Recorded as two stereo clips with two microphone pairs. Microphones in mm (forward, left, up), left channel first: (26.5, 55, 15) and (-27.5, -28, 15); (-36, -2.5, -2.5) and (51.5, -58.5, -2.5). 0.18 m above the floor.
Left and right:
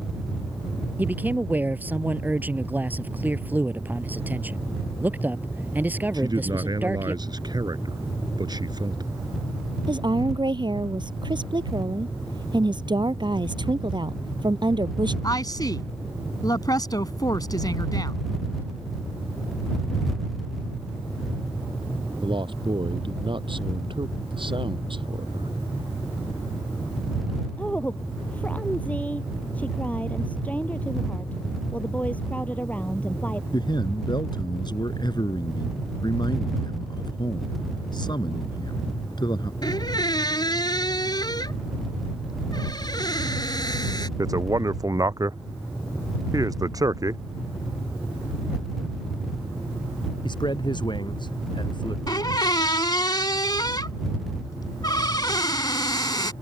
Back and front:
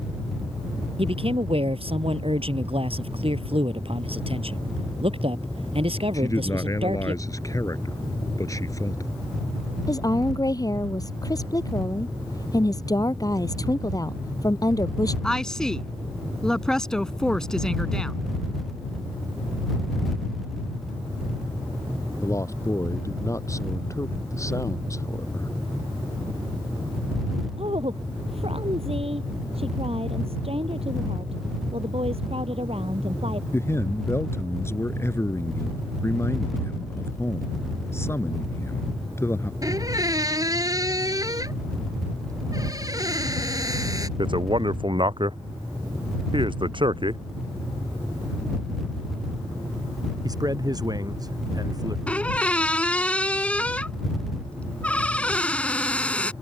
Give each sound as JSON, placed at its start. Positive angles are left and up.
{"t": 1.0, "sound": "a man speaking", "azimuth_deg": -50}
{"t": 6.1, "sound": "a man speaking", "azimuth_deg": -160}
{"t": 9.9, "sound": "a woman speaking", "azimuth_deg": -160}
{"t": 15.2, "sound": "a woman speaking", "azimuth_deg": 65}
{"t": 22.2, "sound": "a man speaking", "azimuth_deg": -155}
{"t": 27.6, "sound": "a woman speaking", "azimuth_deg": -20}
{"t": 33.5, "sound": "a man speaking", "azimuth_deg": 85}
{"t": 39.6, "sound": "a squeak", "azimuth_deg": 15}
{"t": 44.2, "sound": "a man speaking", "azimuth_deg": -70}
{"t": 50.2, "sound": "a man speaking", "azimuth_deg": 20}
{"t": 52.1, "sound": "a squeak", "azimuth_deg": 70}